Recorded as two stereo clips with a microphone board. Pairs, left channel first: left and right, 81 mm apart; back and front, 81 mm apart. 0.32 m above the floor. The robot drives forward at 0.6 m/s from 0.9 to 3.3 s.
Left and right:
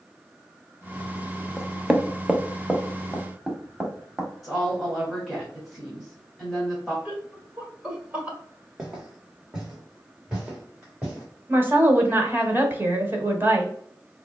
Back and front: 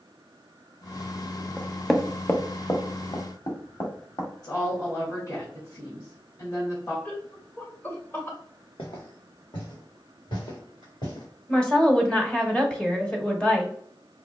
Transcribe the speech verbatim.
It's all I'll ever get, it seems. And then the thought... Marcella would not have it up here if it would bite.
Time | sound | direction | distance
1.6 | knocking | 25° right | 0.6 m
4.4 | a woman speaking | straight behind | 1.9 m
7.0 | laughter | 150° right | 1.4 m
8.8 | footsteps | 175° right | 1.3 m
11.5 | a woman speaking | 115° right | 0.9 m